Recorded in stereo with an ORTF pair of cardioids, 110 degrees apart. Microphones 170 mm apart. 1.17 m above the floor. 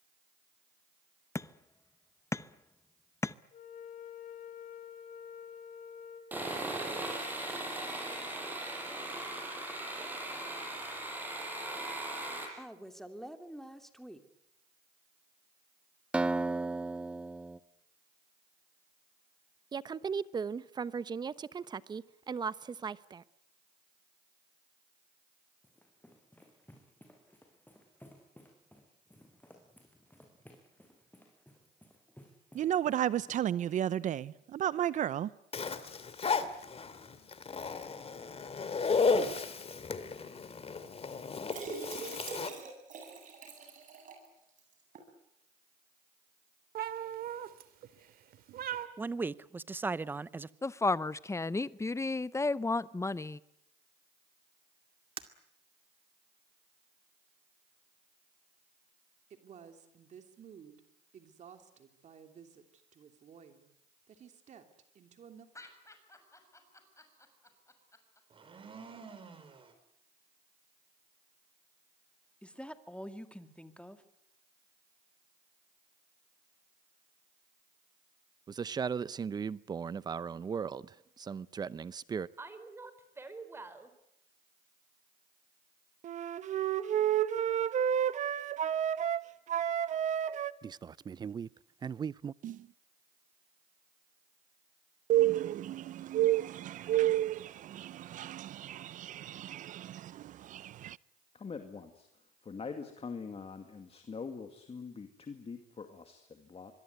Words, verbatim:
I was eleven last week. He accompanied Boone from Virginia to Kentucky and lost his life there. You know what I was telling you the other day about my girl? One week was decided on as a... The farmers can't eat beauty, they want money. It was in this mood, exhausted by a visit to his lawyer, that he stepped into a milk... Is that all you can think of? Was a shadow that seemed to be born of our own world, some threatening spirit. I'm not very well. These thoughts made him weep, and weep more. Come at once, for night is coming on, and snow will soon be too deep for us, said Blot.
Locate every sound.
1.4 s hammering: 15° left, 0.8 m
3.5 s a flute: 50° left, 4 m
6.3 s sawing: 10° right, 7.5 m
12.6 s a woman speaking: straight ahead, 3 m
16.1 s a guitar: 5° right, 0.9 m
19.7 s a woman speaking: 25° right, 0.9 m
25.6 s running footsteps: 10° left, 6.5 m
32.5 s a woman speaking: 50° right, 0.8 m
35.5 s a zipper: 35° left, 2.5 m
41.5 s a splash: 50° right, 9 m
46.8 s a cat meowing: 60° right, 2.5 m
49.0 s a man speaking: 10° right, 0.8 m
50.6 s a woman speaking: 15° left, 0.6 m
55.2 s breaking glass: 35° right, 2 m
59.3 s a woman speaking: 45° right, 3 m
65.5 s laughter: 15° left, 7 m
68.3 s a blender: 30° right, 5 m
72.4 s a woman speaking: 5° left, 2 m
78.5 s a man speaking: 25° right, 0.6 m
82.4 s a woman speaking: 15° right, 4.5 m
86.0 s a flute: 45° right, 1.2 m
90.6 s a man speaking: 25° right, 0.5 m
92.4 s a snare drum: 50° right, 0.8 m
95.1 s a bird: 50° right, 0.5 m
101.3 s a man speaking: 35° left, 2.5 m